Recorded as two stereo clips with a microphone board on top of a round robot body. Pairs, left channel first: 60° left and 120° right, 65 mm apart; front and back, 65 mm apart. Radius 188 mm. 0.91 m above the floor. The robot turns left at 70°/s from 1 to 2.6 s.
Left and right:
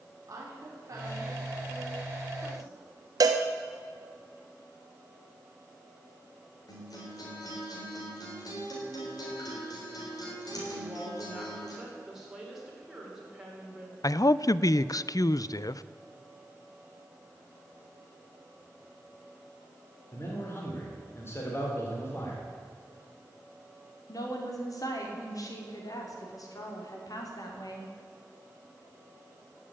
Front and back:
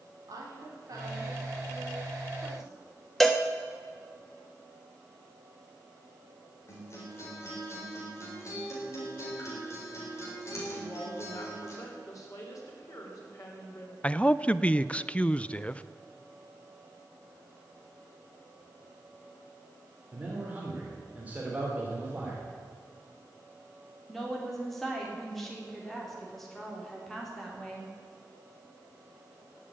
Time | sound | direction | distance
0.3 | a woman speaking | 150° right | 3.5 m
3.2 | a cowbell | 85° right | 0.5 m
6.7 | a guitar | 45° left | 4 m
10.7 | a woman speaking | 35° right | 4 m
14.0 | a man speaking | 65° left | 0.5 m
20.1 | a man speaking | 110° left | 3 m
24.1 | a woman speaking | 85° left | 3.5 m